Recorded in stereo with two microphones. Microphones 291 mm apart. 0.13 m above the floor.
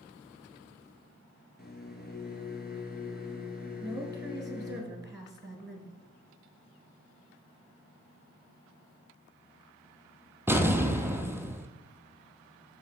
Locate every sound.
1.6 s a microwave: 35° left (ahead or behind), 1.5 m
3.8 s a woman speaking: 10° right (ahead or behind), 1.1 m
10.5 s an explosion: 10° right (ahead or behind), 0.6 m